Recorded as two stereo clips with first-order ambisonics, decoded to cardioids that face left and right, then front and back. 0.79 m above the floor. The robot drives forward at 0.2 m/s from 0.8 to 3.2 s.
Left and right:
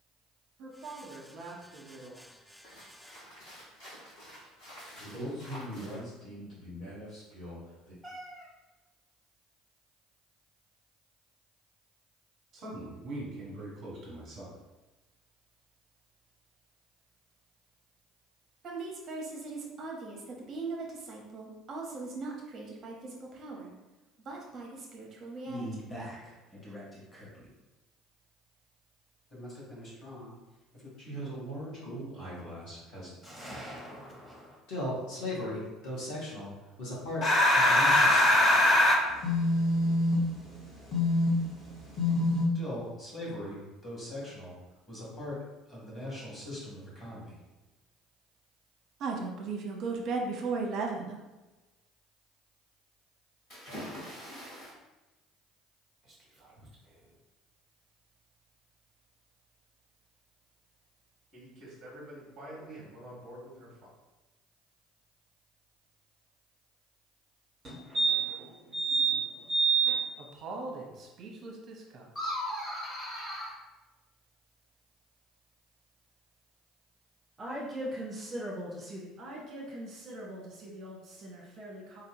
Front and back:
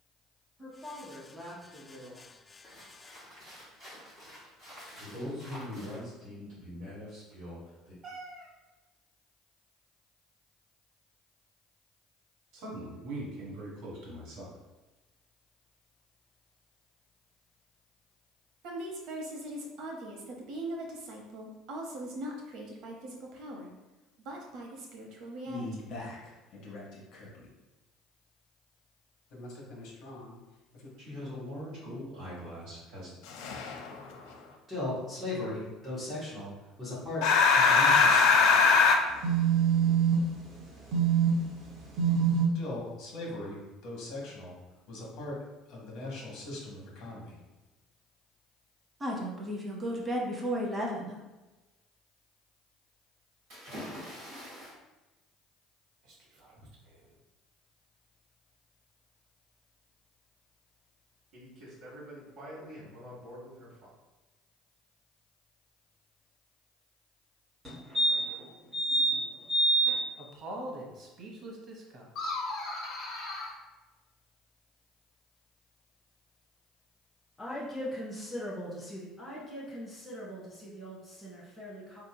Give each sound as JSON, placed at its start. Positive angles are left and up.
{"t": 0.6, "sound": "a woman speaking", "azimuth_deg": -95, "distance_m": 0.8}
{"t": 2.6, "sound": "footsteps", "azimuth_deg": 95, "distance_m": 1.8}
{"t": 5.0, "sound": "a man speaking", "azimuth_deg": 150, "distance_m": 1.7}
{"t": 8.0, "sound": "a cat meowing", "azimuth_deg": 165, "distance_m": 0.7}
{"t": 12.5, "sound": "a man speaking", "azimuth_deg": -150, "distance_m": 1.2}
{"t": 18.6, "sound": "a woman speaking", "azimuth_deg": -150, "distance_m": 0.8}
{"t": 25.5, "sound": "a man speaking", "azimuth_deg": 10, "distance_m": 1.0}
{"t": 29.3, "sound": "a man speaking", "azimuth_deg": 30, "distance_m": 1.3}
{"t": 31.0, "sound": "a man speaking", "azimuth_deg": 155, "distance_m": 1.8}
{"t": 33.2, "sound": "a whoosh", "azimuth_deg": 10, "distance_m": 0.5}
{"t": 34.7, "sound": "a man speaking", "azimuth_deg": 105, "distance_m": 1.2}
{"t": 37.2, "sound": "breathing", "azimuth_deg": 30, "distance_m": 0.5}
{"t": 39.0, "sound": "a phone buzzing", "azimuth_deg": 155, "distance_m": 0.8}
{"t": 42.5, "sound": "a man speaking", "azimuth_deg": 30, "distance_m": 1.3}
{"t": 49.0, "sound": "a woman speaking", "azimuth_deg": -115, "distance_m": 0.5}
{"t": 53.5, "sound": "a splash", "azimuth_deg": 145, "distance_m": 2.0}
{"t": 56.0, "sound": "whispering", "azimuth_deg": 180, "distance_m": 1.2}
{"t": 61.3, "sound": "a man speaking", "azimuth_deg": -160, "distance_m": 1.1}
{"t": 67.7, "sound": "a fire alarm", "azimuth_deg": -150, "distance_m": 1.5}
{"t": 70.2, "sound": "a man speaking", "azimuth_deg": -135, "distance_m": 0.7}
{"t": 72.2, "sound": "laughter", "azimuth_deg": 45, "distance_m": 1.2}
{"t": 77.4, "sound": "a woman speaking", "azimuth_deg": -65, "distance_m": 0.8}
{"t": 79.2, "sound": "a woman speaking", "azimuth_deg": -90, "distance_m": 0.8}